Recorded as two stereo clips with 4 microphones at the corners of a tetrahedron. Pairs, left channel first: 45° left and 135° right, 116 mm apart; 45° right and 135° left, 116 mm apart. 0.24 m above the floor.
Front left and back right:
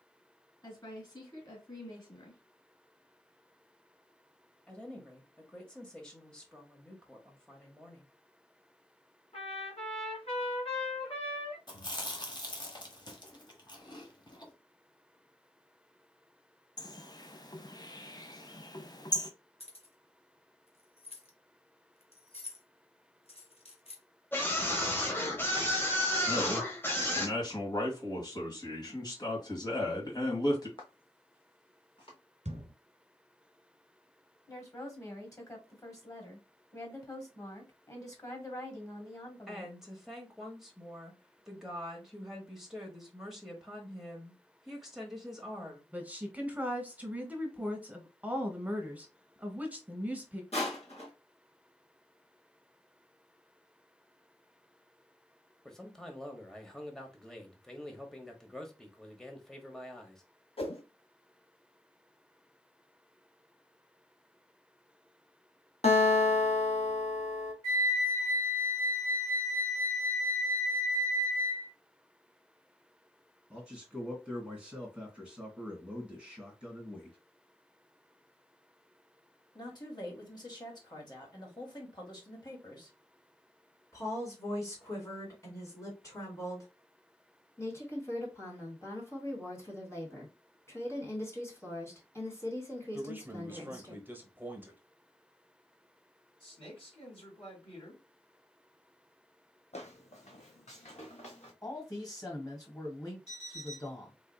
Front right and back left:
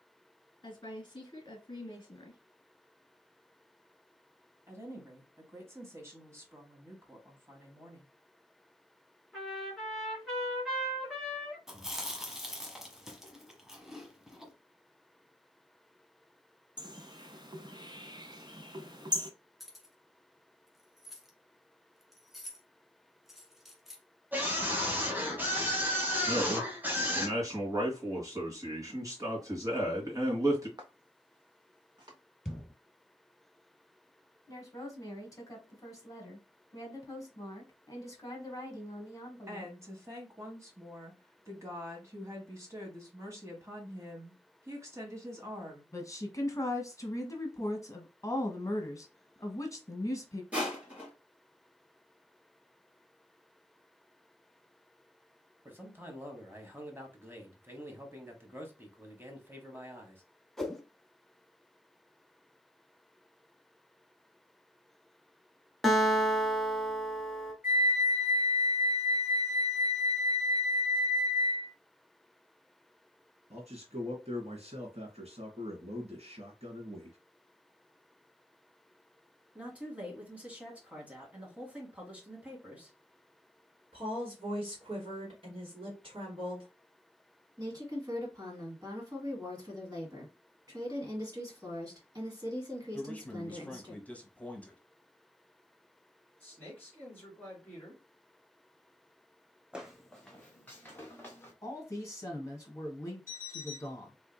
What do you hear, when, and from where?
0.6 s a woman speaking: straight ahead, 2.5 m
4.7 s a woman speaking: 115° left, 1.3 m
9.3 s a trumpet: 45° left, 2 m
11.7 s chewing: 50° left, 1.1 m
16.8 s a bird: 95° left, 0.7 m
19.6 s keys jangling: 50° left, 1.2 m
24.3 s a scream: 90° left, 1.0 m
26.3 s a man speaking: 85° left, 2 m
30.8 s footsteps: 85° left, 1.1 m
32.5 s a thud: 140° right, 1.1 m
34.5 s a woman speaking: straight ahead, 1.7 m
39.5 s a woman speaking: 140° left, 1.0 m
45.9 s a woman speaking: 70° right, 1.1 m
50.5 s crushing: 60° left, 3.5 m
55.6 s a man speaking: 120° left, 0.9 m
60.6 s a whoosh: 45° left, 0.8 m
65.8 s a guitar: 45° left, 1.1 m
67.6 s a flute: 60° left, 3 m
73.5 s a man speaking: 140° left, 2 m
79.5 s a woman speaking: 65° left, 1.9 m
83.9 s a woman speaking: 105° left, 2.5 m
87.6 s a woman speaking: 100° left, 1.9 m
92.9 s a man speaking: 95° right, 1.0 m
96.4 s a man speaking: 30° left, 2.5 m
99.7 s footsteps: 55° left, 0.7 m; by 101.5 s 30° left, 2.5 m
101.6 s a man speaking: straight ahead, 1.9 m
103.3 s an alarm clock: 70° left, 2.5 m